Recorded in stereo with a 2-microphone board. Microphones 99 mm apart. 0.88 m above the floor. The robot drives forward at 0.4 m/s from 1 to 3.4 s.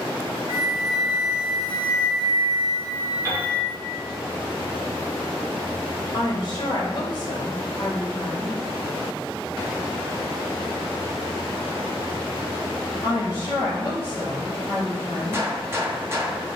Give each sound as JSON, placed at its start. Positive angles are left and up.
{"t": 0.5, "sound": "a flute", "side_deg": -50, "distance_m": 1.1}
{"t": 3.2, "sound": "a piano", "side_deg": 25, "distance_m": 1.9}
{"t": 6.1, "sound": "a woman speaking", "side_deg": 45, "distance_m": 0.8}
{"t": 13.0, "sound": "a woman speaking", "side_deg": 45, "distance_m": 1.8}
{"t": 15.3, "sound": "a gunshot", "side_deg": -25, "distance_m": 0.6}